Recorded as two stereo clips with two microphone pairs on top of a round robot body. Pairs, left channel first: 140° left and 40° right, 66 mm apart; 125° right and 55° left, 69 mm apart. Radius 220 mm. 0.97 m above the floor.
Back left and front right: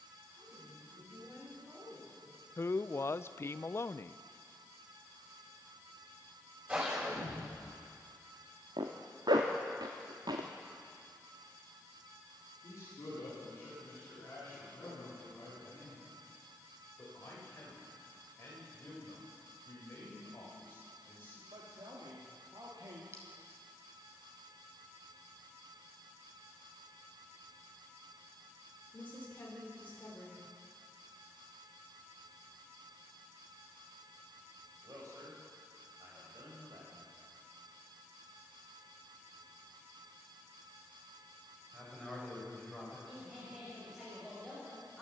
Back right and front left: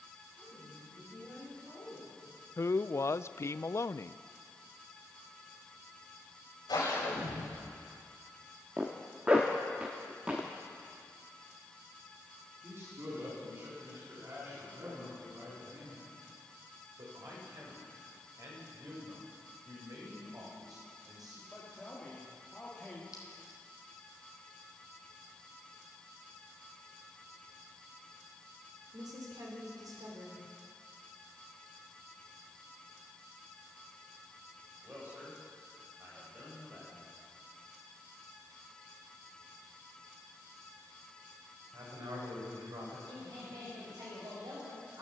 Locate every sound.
0.4 s a woman speaking: 20° left, 8 m
2.6 s a man speaking: 170° right, 0.6 m
6.7 s a whoosh: 110° right, 6 m
8.8 s a zipper: 25° right, 0.6 m
12.6 s a man speaking: 100° left, 9.5 m
17.0 s a man speaking: 80° left, 6.5 m
21.5 s a man speaking: 45° right, 2.5 m
23.1 s a clink: 90° right, 2 m
28.9 s a woman speaking: 75° left, 3.5 m
34.8 s a man speaking: 5° right, 6 m
41.7 s a man speaking: 50° left, 6 m
43.1 s a woman speaking: 45° left, 6.5 m